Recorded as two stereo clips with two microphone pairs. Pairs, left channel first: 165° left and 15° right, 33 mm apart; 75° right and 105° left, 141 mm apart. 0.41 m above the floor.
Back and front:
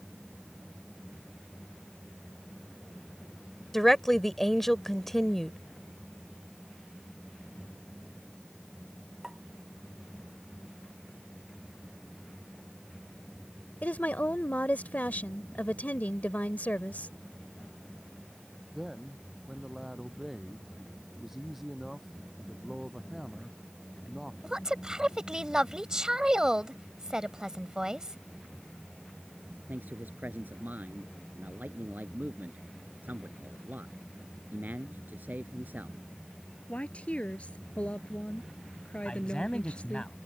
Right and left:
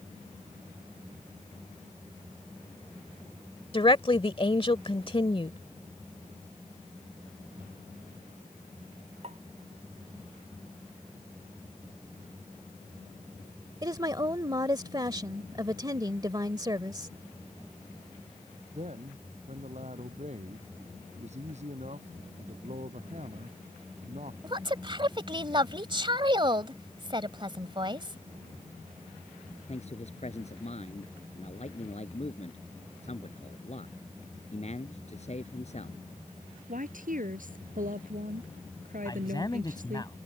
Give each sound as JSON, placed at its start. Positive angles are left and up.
{"t": 3.7, "sound": "a woman speaking", "azimuth_deg": -115}
{"t": 9.2, "sound": "a pop", "azimuth_deg": 65}
{"t": 13.8, "sound": "a woman speaking", "azimuth_deg": 155}
{"t": 18.7, "sound": "a man speaking", "azimuth_deg": 70}
{"t": 24.4, "sound": "a woman speaking", "azimuth_deg": 55}
{"t": 29.7, "sound": "a man speaking", "azimuth_deg": -40}
{"t": 36.7, "sound": "a woman speaking", "azimuth_deg": 115}
{"t": 39.0, "sound": "a man speaking", "azimuth_deg": -135}